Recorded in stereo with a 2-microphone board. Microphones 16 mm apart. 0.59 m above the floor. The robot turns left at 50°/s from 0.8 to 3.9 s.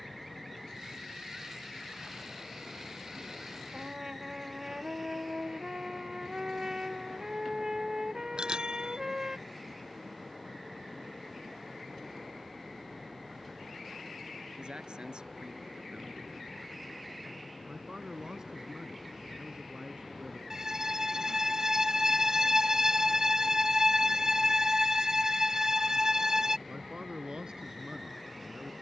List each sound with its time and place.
3.7 s a trumpet: 45° right (ahead or behind); by 9.4 s 35° right (ahead or behind)
8.4 s a bicycle bell: 70° right (ahead or behind)
14.6 s a man speaking: 85° right
17.7 s a man speaking: 60° right (ahead or behind)
20.5 s a violin: 35° right (ahead or behind)
26.7 s a man speaking: 55° right (ahead or behind)